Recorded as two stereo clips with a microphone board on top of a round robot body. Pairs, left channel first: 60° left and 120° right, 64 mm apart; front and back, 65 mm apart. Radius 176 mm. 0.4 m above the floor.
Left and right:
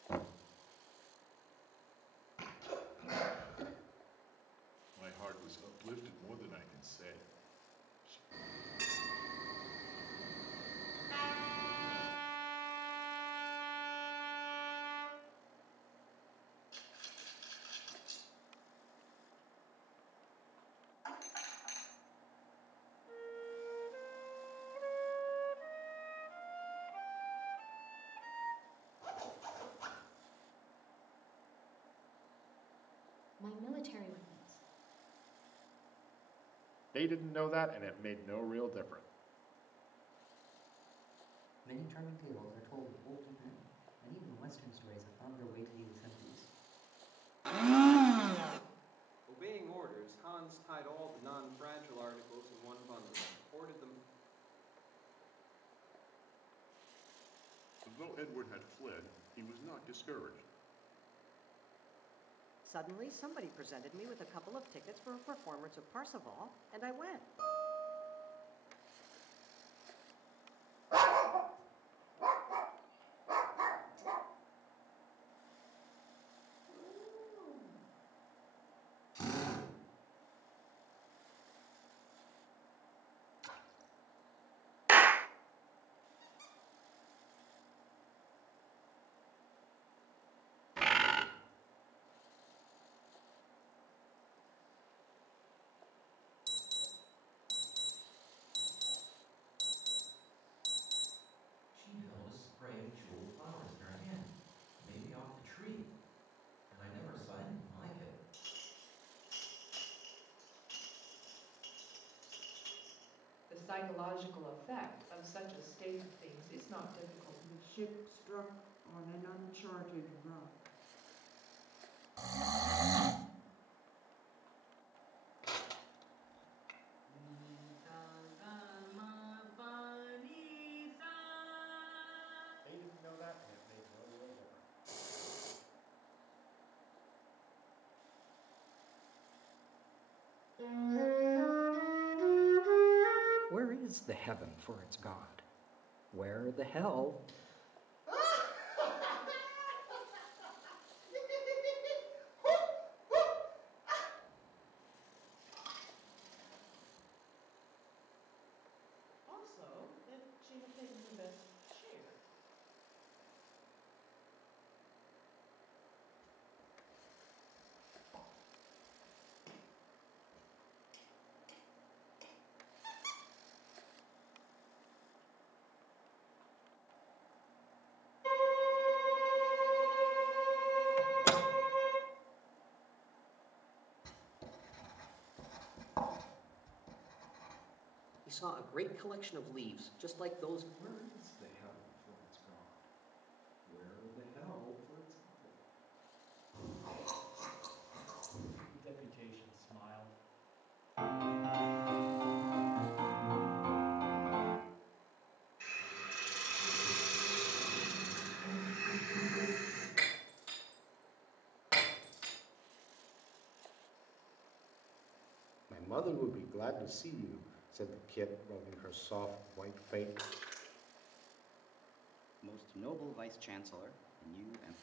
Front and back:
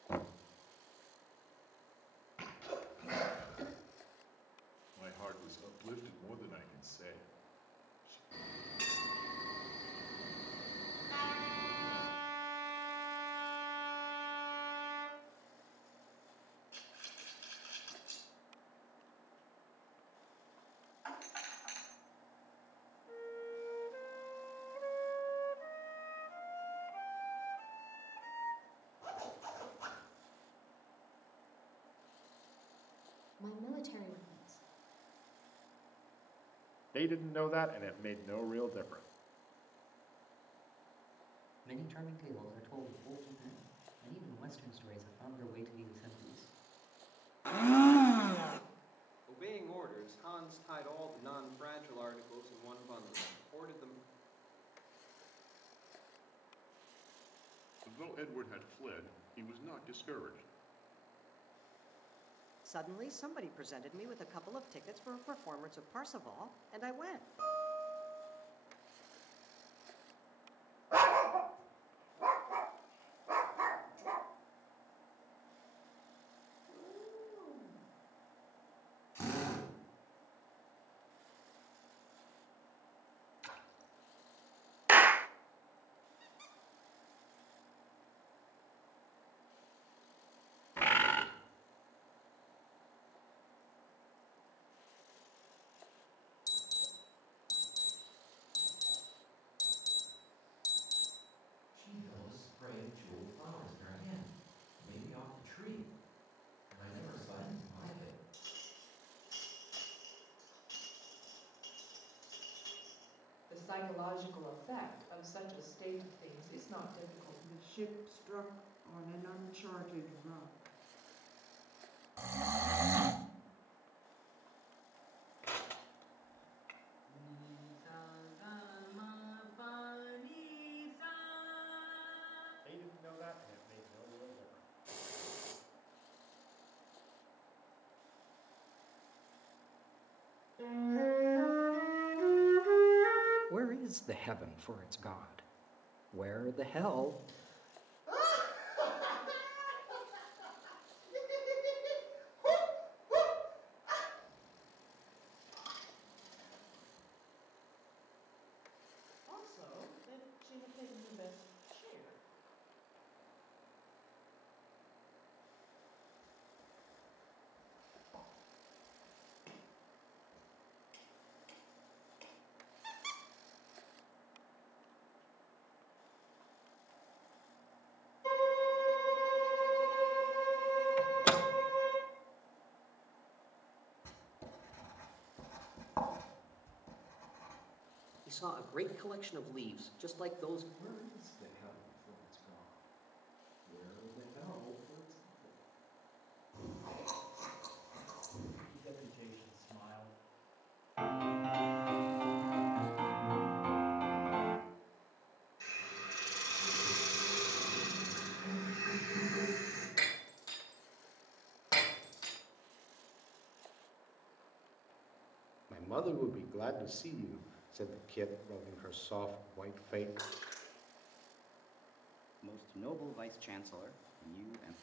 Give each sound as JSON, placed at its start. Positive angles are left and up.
{"t": 0.1, "sound": "knocking", "azimuth_deg": 35, "distance_m": 0.6}
{"t": 2.4, "sound": "a sneeze", "azimuth_deg": 65, "distance_m": 5.0}
{"t": 5.0, "sound": "a man speaking", "azimuth_deg": -45, "distance_m": 1.6}
{"t": 8.3, "sound": "a bell", "azimuth_deg": -65, "distance_m": 1.4}
{"t": 11.1, "sound": "a trumpet", "azimuth_deg": 20, "distance_m": 6.0}
{"t": 16.7, "sound": "breathing", "azimuth_deg": 50, "distance_m": 3.0}
{"t": 21.1, "sound": "a doorbell", "azimuth_deg": 65, "distance_m": 4.0}
{"t": 23.1, "sound": "a flute", "azimuth_deg": 0, "distance_m": 0.8}
{"t": 29.0, "sound": "a zipper", "azimuth_deg": 40, "distance_m": 2.5}
{"t": 33.4, "sound": "a woman speaking", "azimuth_deg": -10, "distance_m": 1.8}
{"t": 36.9, "sound": "a man speaking", "azimuth_deg": 10, "distance_m": 0.8}
{"t": 41.6, "sound": "a man speaking", "azimuth_deg": 80, "distance_m": 2.5}
{"t": 47.5, "sound": "a blender", "azimuth_deg": -45, "distance_m": 0.9}
{"t": 49.3, "sound": "a man speaking", "azimuth_deg": -65, "distance_m": 1.7}
{"t": 53.0, "sound": "tearing paper", "azimuth_deg": 35, "distance_m": 5.0}
{"t": 57.9, "sound": "a man speaking", "azimuth_deg": 60, "distance_m": 1.1}
{"t": 62.6, "sound": "a man speaking", "azimuth_deg": -120, "distance_m": 0.8}
{"t": 67.4, "sound": "a guitar", "azimuth_deg": 60, "distance_m": 2.5}
{"t": 70.9, "sound": "a dog barking", "azimuth_deg": -125, "distance_m": 0.7}
{"t": 76.7, "sound": "a cat meowing", "azimuth_deg": 15, "distance_m": 6.0}
{"t": 79.2, "sound": "a drill", "azimuth_deg": 50, "distance_m": 3.0}
{"t": 83.4, "sound": "a splash", "azimuth_deg": -110, "distance_m": 2.0}
{"t": 84.9, "sound": "a clap", "azimuth_deg": -150, "distance_m": 0.6}
{"t": 86.2, "sound": "a squeak", "azimuth_deg": 80, "distance_m": 1.8}
{"t": 90.8, "sound": "a bird", "azimuth_deg": -20, "distance_m": 1.1}
{"t": 96.5, "sound": "an alarm", "azimuth_deg": -15, "distance_m": 1.8}
{"t": 101.7, "sound": "a man speaking", "azimuth_deg": 5, "distance_m": 7.0}
{"t": 108.3, "sound": "a clink", "azimuth_deg": 15, "distance_m": 3.5}
{"t": 113.5, "sound": "a woman speaking", "azimuth_deg": -5, "distance_m": 3.5}
{"t": 117.4, "sound": "a woman speaking", "azimuth_deg": 95, "distance_m": 1.8}
{"t": 122.2, "sound": "snoring", "azimuth_deg": -135, "distance_m": 0.8}
{"t": 125.4, "sound": "crushing", "azimuth_deg": 55, "distance_m": 0.9}
{"t": 127.1, "sound": "singing", "azimuth_deg": -40, "distance_m": 2.0}
{"t": 132.6, "sound": "a man speaking", "azimuth_deg": 65, "distance_m": 3.0}
{"t": 134.8, "sound": "a hiss", "azimuth_deg": 70, "distance_m": 2.0}
{"t": 140.6, "sound": "a flute", "azimuth_deg": -125, "distance_m": 1.4}
{"t": 143.5, "sound": "a man speaking", "azimuth_deg": -135, "distance_m": 0.9}
{"t": 147.3, "sound": "laughter", "azimuth_deg": 25, "distance_m": 3.5}
{"t": 154.2, "sound": "a dropped coin", "azimuth_deg": -45, "distance_m": 2.5}
{"t": 159.3, "sound": "a woman speaking", "azimuth_deg": -40, "distance_m": 2.5}
{"t": 166.2, "sound": "writing", "azimuth_deg": -30, "distance_m": 4.5}
{"t": 169.5, "sound": "chopping", "azimuth_deg": 60, "distance_m": 3.5}
{"t": 172.8, "sound": "a squeak", "azimuth_deg": 85, "distance_m": 2.0}
{"t": 178.2, "sound": "a violin", "azimuth_deg": 15, "distance_m": 4.0}
{"t": 181.0, "sound": "a microwave", "azimuth_deg": 55, "distance_m": 1.0}
{"t": 184.1, "sound": "writing", "azimuth_deg": 55, "distance_m": 1.7}
{"t": 188.3, "sound": "a man speaking", "azimuth_deg": 50, "distance_m": 1.4}
{"t": 190.8, "sound": "a man speaking", "azimuth_deg": 0, "distance_m": 5.0}
{"t": 196.5, "sound": "chewing", "azimuth_deg": 40, "distance_m": 6.5}
{"t": 198.7, "sound": "a man speaking", "azimuth_deg": 20, "distance_m": 3.0}
{"t": 201.0, "sound": "a piano", "azimuth_deg": -100, "distance_m": 2.0}
{"t": 205.6, "sound": "a hiss", "azimuth_deg": 5, "distance_m": 7.0}
{"t": 210.0, "sound": "breaking glass", "azimuth_deg": -10, "distance_m": 4.5}
{"t": 215.7, "sound": "a man speaking", "azimuth_deg": 65, "distance_m": 1.4}
{"t": 220.2, "sound": "crushing", "azimuth_deg": -25, "distance_m": 5.0}
{"t": 222.4, "sound": "a man speaking", "azimuth_deg": 20, "distance_m": 1.0}